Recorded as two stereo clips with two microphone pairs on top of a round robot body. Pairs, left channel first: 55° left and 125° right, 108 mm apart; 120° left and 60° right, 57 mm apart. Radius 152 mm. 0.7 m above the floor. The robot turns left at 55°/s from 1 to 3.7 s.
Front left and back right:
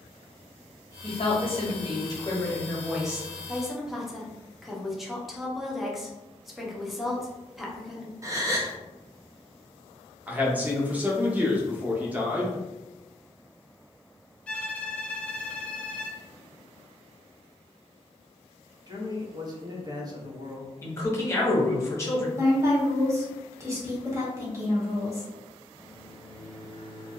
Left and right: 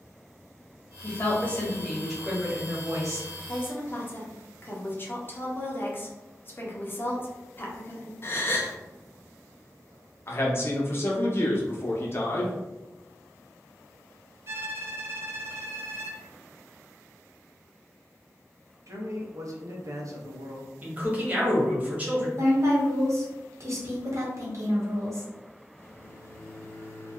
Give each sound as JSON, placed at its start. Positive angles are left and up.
{"t": 1.0, "sound": "a woman speaking", "azimuth_deg": 75, "distance_m": 1.5}
{"t": 3.5, "sound": "a woman speaking", "azimuth_deg": 140, "distance_m": 1.0}
{"t": 8.2, "sound": "a gasp", "azimuth_deg": 170, "distance_m": 0.6}
{"t": 10.3, "sound": "a man speaking", "azimuth_deg": 155, "distance_m": 1.1}
{"t": 14.5, "sound": "a violin", "azimuth_deg": -20, "distance_m": 0.6}
{"t": 18.9, "sound": "a man speaking", "azimuth_deg": -70, "distance_m": 1.0}
{"t": 20.8, "sound": "a man speaking", "azimuth_deg": 0, "distance_m": 1.3}
{"t": 22.4, "sound": "a woman speaking", "azimuth_deg": -60, "distance_m": 1.6}
{"t": 25.8, "sound": "a microwave", "azimuth_deg": 75, "distance_m": 0.8}